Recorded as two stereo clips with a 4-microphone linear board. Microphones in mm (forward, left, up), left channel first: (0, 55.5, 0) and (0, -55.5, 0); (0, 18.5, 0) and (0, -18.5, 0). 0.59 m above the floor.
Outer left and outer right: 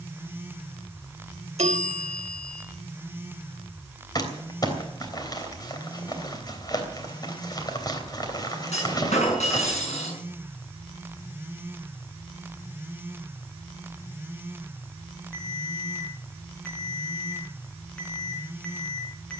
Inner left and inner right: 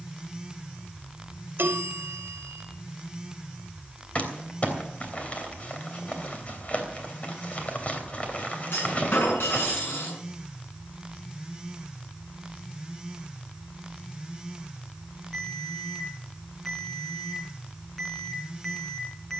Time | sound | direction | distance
1.6 | a bell | 70° right (ahead or behind) | 1.7 m
4.2 | crumpling | 35° left (ahead or behind) | 3 m
8.7 | a clunk | 80° left | 7 m
15.3 | a ringtone | 10° left (ahead or behind) | 3 m